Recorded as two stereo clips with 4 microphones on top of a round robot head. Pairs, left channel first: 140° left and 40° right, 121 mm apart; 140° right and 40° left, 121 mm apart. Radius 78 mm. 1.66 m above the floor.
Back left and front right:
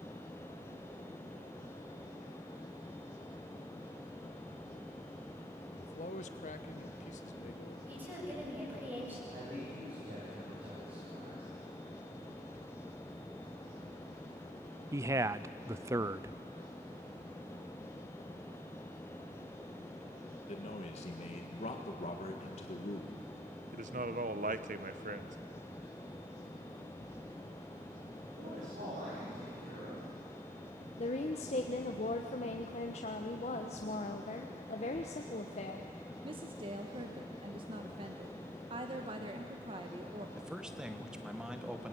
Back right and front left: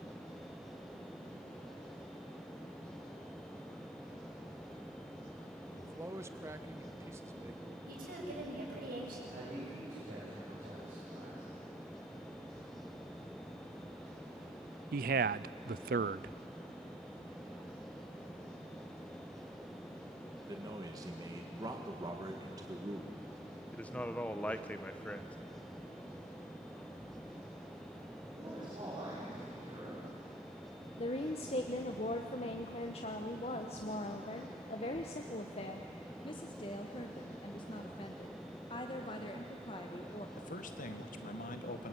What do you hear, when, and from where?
5.8 s a man speaking: 110° left, 1.5 m
7.9 s a woman speaking: 35° left, 8.5 m
9.3 s a man speaking: 5° left, 7.5 m
14.9 s a man speaking: 30° left, 0.5 m
20.5 s a man speaking: 100° left, 1.8 m
23.7 s a man speaking: 60° right, 0.9 m
28.4 s a man speaking: 15° right, 6 m
31.0 s a woman speaking: straight behind, 1.3 m
36.2 s a woman speaking: 90° right, 1.3 m
40.4 s a man speaking: 125° right, 1.9 m